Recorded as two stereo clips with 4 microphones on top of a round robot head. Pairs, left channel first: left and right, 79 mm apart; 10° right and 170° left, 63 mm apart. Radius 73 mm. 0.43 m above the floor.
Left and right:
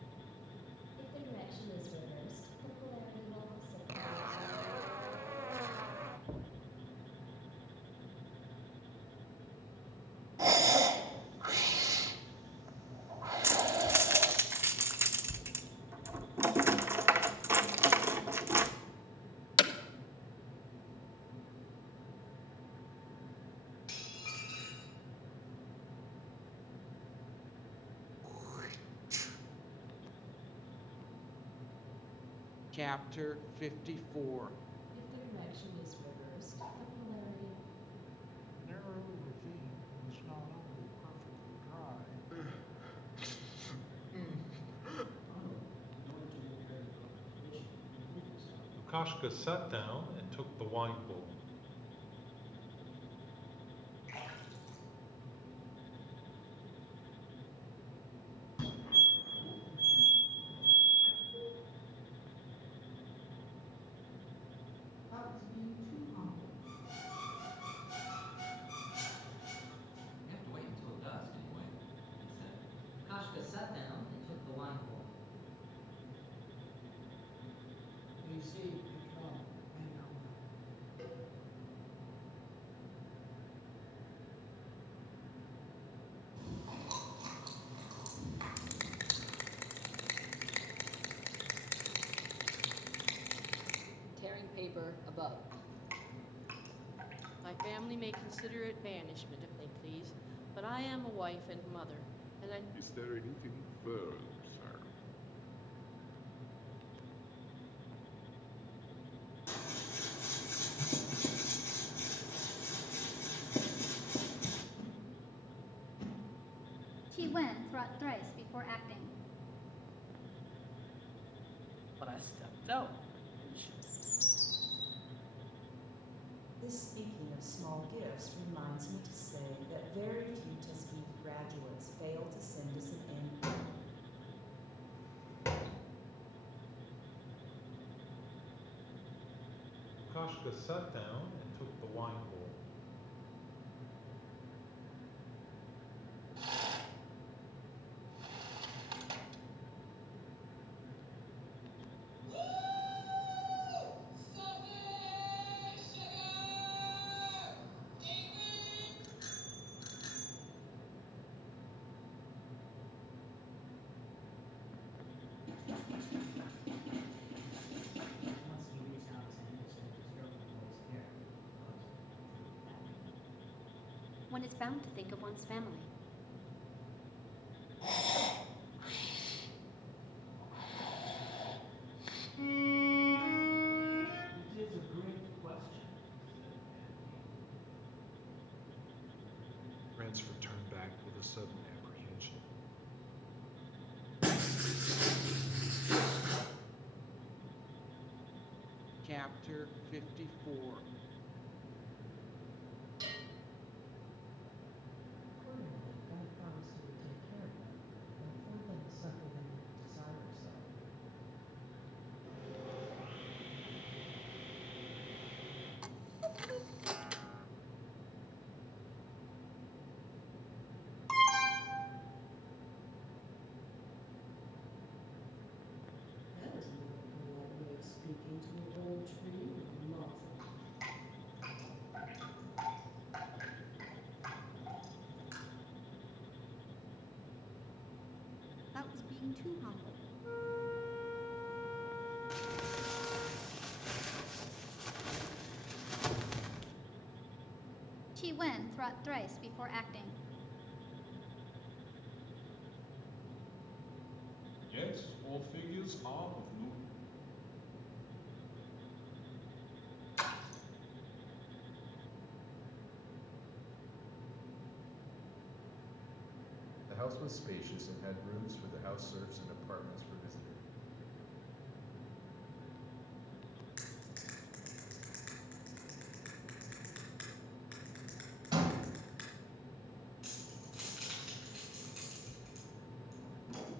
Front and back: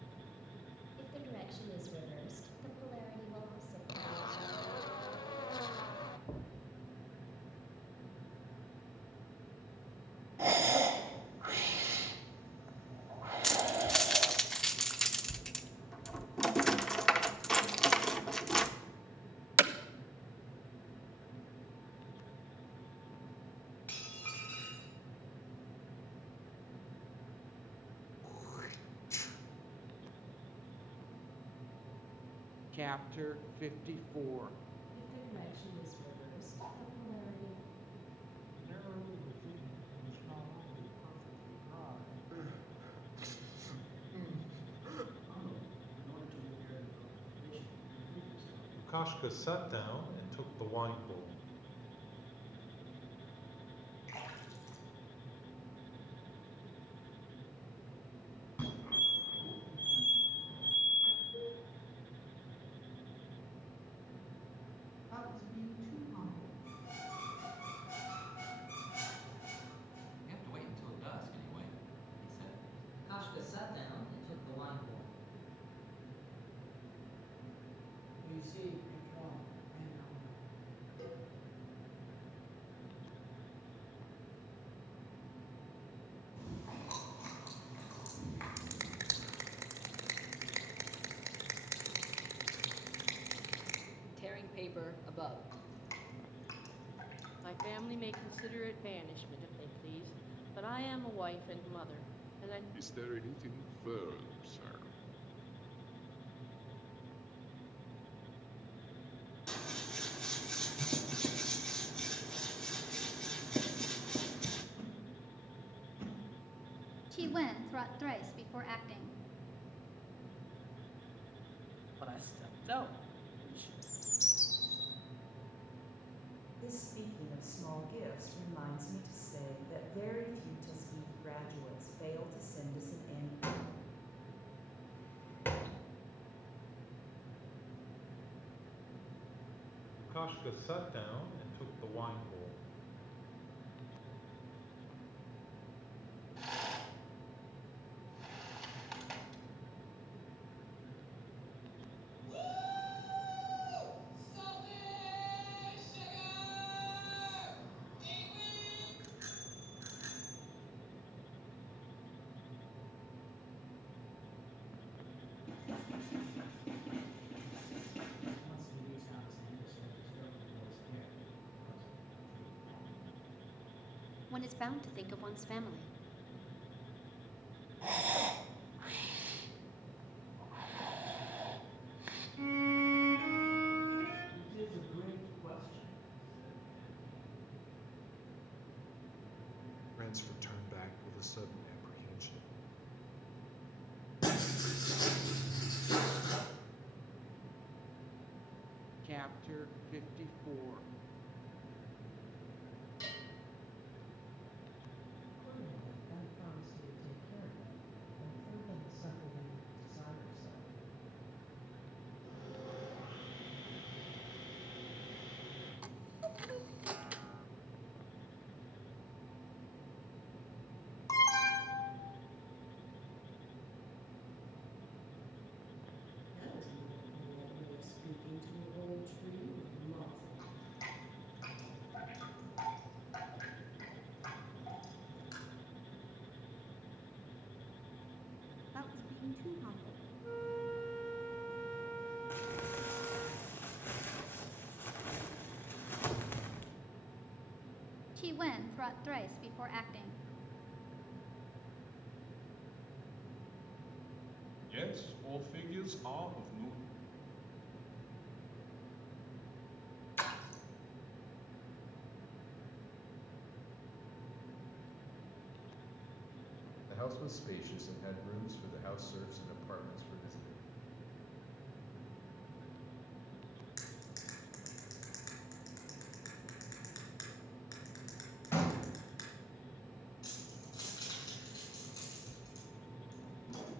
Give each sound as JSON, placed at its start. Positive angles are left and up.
{"t": 1.0, "sound": "a woman speaking", "azimuth_deg": 75, "distance_m": 3.0}
{"t": 3.9, "sound": "a zipper", "azimuth_deg": -30, "distance_m": 0.5}
{"t": 6.3, "sound": "a thud", "azimuth_deg": -40, "distance_m": 1.6}
{"t": 10.4, "sound": "breathing", "azimuth_deg": -135, "distance_m": 1.1}
{"t": 13.4, "sound": "keys jangling", "azimuth_deg": -90, "distance_m": 0.8}
{"t": 19.6, "sound": "hammering", "azimuth_deg": 115, "distance_m": 0.6}
{"t": 23.9, "sound": "dishes clattering", "azimuth_deg": 50, "distance_m": 3.0}
{"t": 28.2, "sound": "throat clearing", "azimuth_deg": -45, "distance_m": 0.8}
{"t": 32.7, "sound": "a woman speaking", "azimuth_deg": -175, "distance_m": 0.8}
{"t": 34.9, "sound": "a woman speaking", "azimuth_deg": -55, "distance_m": 3.5}
{"t": 36.6, "sound": "a whoosh", "azimuth_deg": 45, "distance_m": 8.0}
{"t": 38.5, "sound": "a man speaking", "azimuth_deg": -175, "distance_m": 1.7}
{"t": 42.3, "sound": "crying", "azimuth_deg": 170, "distance_m": 1.3}
{"t": 45.1, "sound": "a man speaking", "azimuth_deg": 95, "distance_m": 4.0}
{"t": 48.8, "sound": "a man speaking", "azimuth_deg": -15, "distance_m": 1.7}
{"t": 54.1, "sound": "a splash", "azimuth_deg": 30, "distance_m": 2.5}
{"t": 58.6, "sound": "a fire alarm", "azimuth_deg": 45, "distance_m": 9.0}
{"t": 61.3, "sound": "a cowbell", "azimuth_deg": 0, "distance_m": 7.0}
{"t": 65.1, "sound": "a woman speaking", "azimuth_deg": 55, "distance_m": 4.5}
{"t": 66.6, "sound": "a squeak", "azimuth_deg": 40, "distance_m": 7.0}
{"t": 70.2, "sound": "a man speaking", "azimuth_deg": 65, "distance_m": 5.0}
{"t": 73.0, "sound": "a man speaking", "azimuth_deg": 0, "distance_m": 5.0}
{"t": 78.2, "sound": "a man speaking", "azimuth_deg": 45, "distance_m": 8.5}
{"t": 81.0, "sound": "a cowbell", "azimuth_deg": 0, "distance_m": 6.5}
{"t": 86.4, "sound": "chewing", "azimuth_deg": -70, "distance_m": 4.0}
{"t": 88.6, "sound": "a finger snap", "azimuth_deg": 140, "distance_m": 1.8}
{"t": 93.9, "sound": "tearing paper", "azimuth_deg": -100, "distance_m": 0.9}
{"t": 95.5, "sound": "dripping", "azimuth_deg": -30, "distance_m": 2.0}
{"t": 97.4, "sound": "a woman speaking", "azimuth_deg": 0, "distance_m": 0.8}
{"t": 102.7, "sound": "a man speaking", "azimuth_deg": 90, "distance_m": 0.7}
{"t": 109.5, "sound": "scissors", "azimuth_deg": 60, "distance_m": 1.6}
{"t": 114.8, "sound": "a whoosh", "azimuth_deg": 110, "distance_m": 3.5}
{"t": 117.1, "sound": "a woman speaking", "azimuth_deg": 95, "distance_m": 1.1}
{"t": 122.0, "sound": "a man speaking", "azimuth_deg": -150, "distance_m": 1.1}
{"t": 123.8, "sound": "a bird", "azimuth_deg": 25, "distance_m": 1.2}
{"t": 126.6, "sound": "a woman speaking", "azimuth_deg": -60, "distance_m": 2.0}
{"t": 133.4, "sound": "a door slam", "azimuth_deg": 40, "distance_m": 1.5}
{"t": 140.0, "sound": "a man speaking", "azimuth_deg": 40, "distance_m": 1.6}
{"t": 146.4, "sound": "a rattle", "azimuth_deg": -100, "distance_m": 1.4}
{"t": 152.3, "sound": "a shout", "azimuth_deg": -85, "distance_m": 5.5}
{"t": 159.0, "sound": "a bicycle bell", "azimuth_deg": 115, "distance_m": 4.0}
{"t": 165.5, "sound": "dishes clattering", "azimuth_deg": -90, "distance_m": 5.5}
{"t": 168.4, "sound": "a man speaking", "azimuth_deg": -15, "distance_m": 8.5}
{"t": 174.3, "sound": "a woman speaking", "azimuth_deg": 45, "distance_m": 1.1}
{"t": 177.8, "sound": "breathing", "azimuth_deg": 105, "distance_m": 1.3}
{"t": 182.4, "sound": "a violin", "azimuth_deg": 125, "distance_m": 3.0}
{"t": 184.3, "sound": "a man speaking", "azimuth_deg": -40, "distance_m": 4.5}
{"t": 190.0, "sound": "a man speaking", "azimuth_deg": -35, "distance_m": 1.1}
{"t": 194.2, "sound": "writing", "azimuth_deg": -15, "distance_m": 4.5}
{"t": 199.0, "sound": "a woman speaking", "azimuth_deg": -170, "distance_m": 0.8}
{"t": 203.0, "sound": "a bell", "azimuth_deg": -45, "distance_m": 5.5}
{"t": 205.3, "sound": "a woman speaking", "azimuth_deg": -50, "distance_m": 2.5}
{"t": 212.2, "sound": "sawing", "azimuth_deg": -10, "distance_m": 3.0}
{"t": 215.8, "sound": "a chime", "azimuth_deg": -155, "distance_m": 0.5}
{"t": 221.1, "sound": "an alarm", "azimuth_deg": 5, "distance_m": 1.5}
{"t": 226.3, "sound": "a woman speaking", "azimuth_deg": 40, "distance_m": 7.5}
{"t": 230.4, "sound": "dripping", "azimuth_deg": 0, "distance_m": 8.0}
{"t": 235.3, "sound": "tapping", "azimuth_deg": -25, "distance_m": 4.0}
{"t": 238.7, "sound": "a woman speaking", "azimuth_deg": -170, "distance_m": 1.3}
{"t": 240.2, "sound": "a flute", "azimuth_deg": 60, "distance_m": 1.6}
{"t": 242.3, "sound": "crumpling", "azimuth_deg": 10, "distance_m": 1.5}
{"t": 248.2, "sound": "a woman speaking", "azimuth_deg": 170, "distance_m": 1.0}
{"t": 254.7, "sound": "a man speaking", "azimuth_deg": 95, "distance_m": 2.5}
{"t": 260.2, "sound": "a splash", "azimuth_deg": 35, "distance_m": 2.0}
{"t": 266.9, "sound": "a man speaking", "azimuth_deg": -45, "distance_m": 2.0}
{"t": 273.8, "sound": "cutlery clinking", "azimuth_deg": 15, "distance_m": 3.5}
{"t": 278.5, "sound": "a door slam", "azimuth_deg": -65, "distance_m": 2.0}
{"t": 280.2, "sound": "keys jangling", "azimuth_deg": -5, "distance_m": 4.5}